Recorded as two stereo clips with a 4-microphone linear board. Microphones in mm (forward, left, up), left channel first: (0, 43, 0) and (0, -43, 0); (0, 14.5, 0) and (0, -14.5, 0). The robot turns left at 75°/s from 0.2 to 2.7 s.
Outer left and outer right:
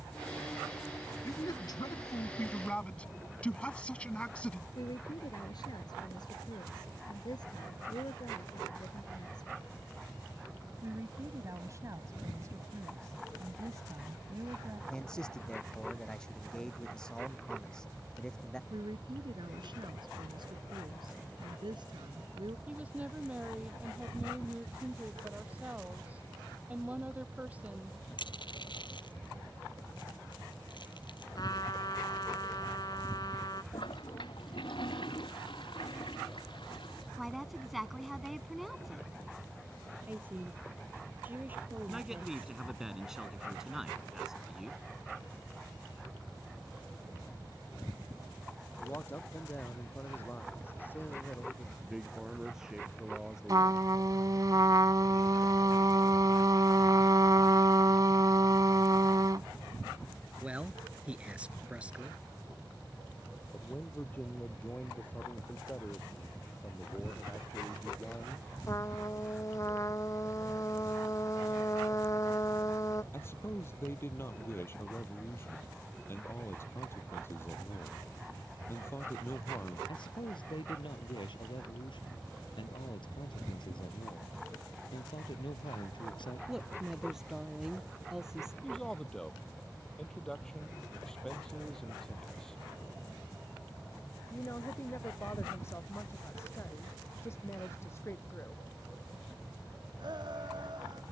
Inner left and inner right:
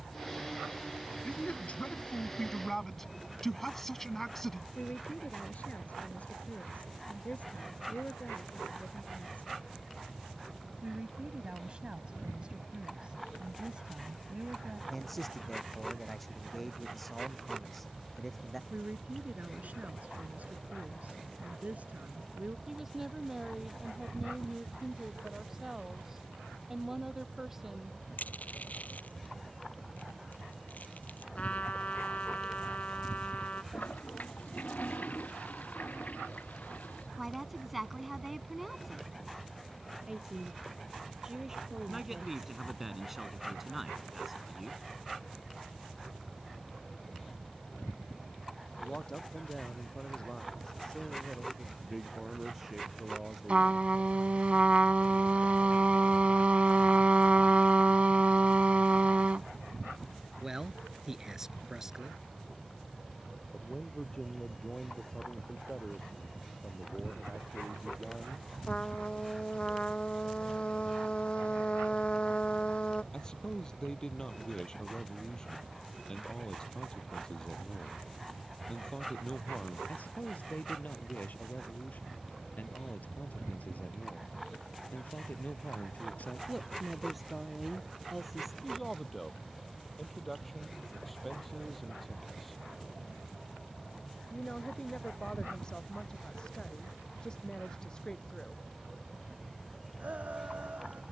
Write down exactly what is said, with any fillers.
Isn't it dreadful, Peter Rabbit, to have such an accident? We repeated our shout when it appeared, and this time we were glad that it didn't answer. We repeated our shout when it appeared, and this time we were glad. I insisted, therefore, that I should engage with the solemn promise that if that we repeated our shout for Mister Pierce, and this time we were. He was never married and had no near kindred but ourselves, and one other person. Why, that's exactly how they pronounce it. I see. Jewish Polish. Can I get leave to have a bed and shelter here tonight? Asked the youth. He walked up and down in front of his lodge, staring at all the big farmers shake the laws they Well, he asked brusquely. But when Virginia joined the Southern Confederacy, and the war had actually begun, I suppose they did not wish a revolution and all its consequences at Nole, and thought it no harm. I suppose they did not wish a revolution and all its consequences at Nole, and thought it no harm to accept. Look, Mother's darling, Elsie. Here's all the dough: introduction, expenses, and tickets. You know, Hippie never bothered himself much about study, just managed to scrape through. Uh...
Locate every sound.
1.2 s a man speaking: 125° left; by 4.7 s 20° left
4.8 s a woman speaking: 60° left (ahead or behind)
10.8 s a woman speaking: 40° right (ahead or behind)
14.9 s a man speaking: 10° left (ahead or behind)
18.7 s a woman speaking: 70° right (ahead or behind)
22.7 s a woman speaking: 20° right (ahead or behind)
28.2 s crushing: 70° left (ahead or behind)
31.4 s a trumpet: 55° left (ahead or behind)
33.7 s a toilet flushing: 80° left
37.2 s a woman speaking: centre (ahead or behind)
40.1 s a woman speaking: 25° right (ahead or behind)
41.9 s a man speaking: 5° right (ahead or behind)
48.8 s a man speaking: 25° left (ahead or behind)
51.8 s a man speaking: 5° right (ahead or behind)
53.5 s a trumpet: 50° right (ahead or behind)
60.4 s a man speaking: 15° right (ahead or behind)
63.5 s a man speaking: 20° left (ahead or behind)
68.7 s a trumpet: 40° left (ahead or behind)
73.1 s a man speaking: 30° left (ahead or behind)
79.9 s a man speaking: 80° left
86.5 s a woman speaking: 5° right (ahead or behind)
88.6 s a man speaking: 10° left (ahead or behind)
94.3 s a woman speaking: 35° left (ahead or behind)
100.0 s a shout: 60° right (ahead or behind)